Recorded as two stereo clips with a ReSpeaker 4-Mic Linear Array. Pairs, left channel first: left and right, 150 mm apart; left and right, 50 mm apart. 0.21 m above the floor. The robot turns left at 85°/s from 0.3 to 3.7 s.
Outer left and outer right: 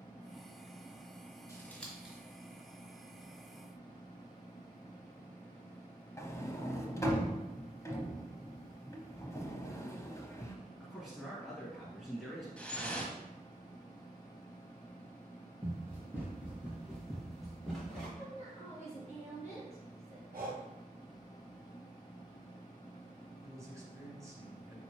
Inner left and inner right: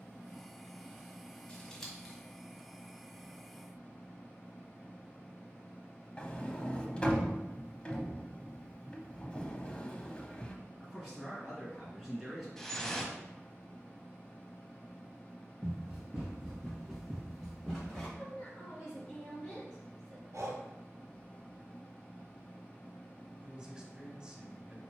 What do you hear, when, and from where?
1.5 s scissors: 20° left (ahead or behind), 1.3 m; by 2.2 s 10° right (ahead or behind), 1.3 m
6.2 s a sliding door: 20° left (ahead or behind), 0.7 m
10.8 s a man speaking: centre (ahead or behind), 2.5 m
12.6 s dripping: 10° left (ahead or behind), 0.8 m
15.6 s running footsteps: 20° right (ahead or behind), 1.7 m; by 18.1 s 5° left (ahead or behind), 3 m
18.2 s a woman speaking: 10° left (ahead or behind), 2 m
20.3 s breathing: 85° right, 1.0 m
23.4 s a man speaking: 20° right (ahead or behind), 1.0 m